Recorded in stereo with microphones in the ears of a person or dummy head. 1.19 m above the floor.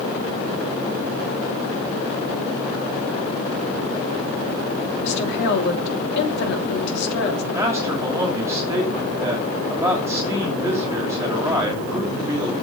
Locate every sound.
5.0 s a woman speaking: 75° left (ahead or behind), 2.5 m
7.5 s a man speaking: 20° right (ahead or behind), 3 m